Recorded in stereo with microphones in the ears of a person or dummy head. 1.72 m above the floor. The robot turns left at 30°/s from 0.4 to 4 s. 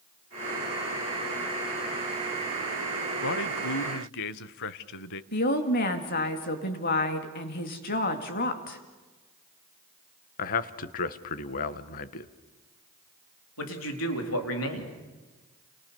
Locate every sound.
3.2 s a man speaking: 65° left (ahead or behind), 1.0 m
5.3 s a woman speaking: 45° left (ahead or behind), 2.5 m
10.4 s a man speaking: 55° left (ahead or behind), 1.3 m
13.6 s a man speaking: 90° left, 4 m